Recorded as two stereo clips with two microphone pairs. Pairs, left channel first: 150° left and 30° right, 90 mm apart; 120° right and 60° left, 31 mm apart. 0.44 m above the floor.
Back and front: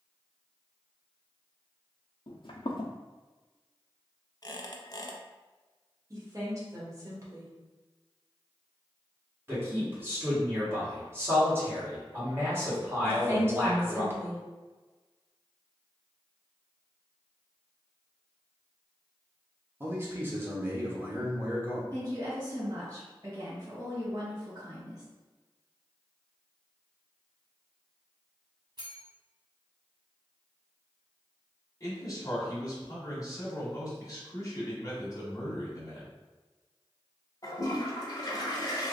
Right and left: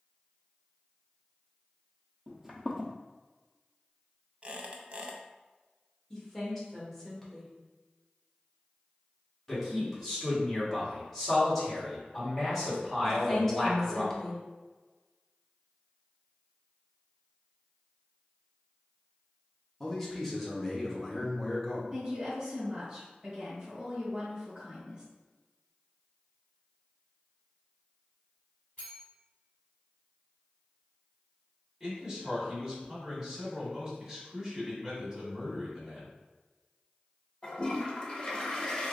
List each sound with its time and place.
2.3 s footsteps: 135° left, 0.7 m
4.4 s a squeak: 110° left, 0.5 m
6.1 s a woman speaking: 50° right, 1.0 m
9.5 s a man speaking: 45° right, 1.5 m
13.0 s a woman speaking: 55° right, 0.8 m
19.8 s a man speaking: 45° right, 0.8 m
21.9 s a woman speaking: straight ahead, 1.9 m
28.8 s a bell: 70° right, 1.7 m
31.8 s a man speaking: 115° left, 1.4 m
37.4 s a toilet flushing: 170° right, 0.9 m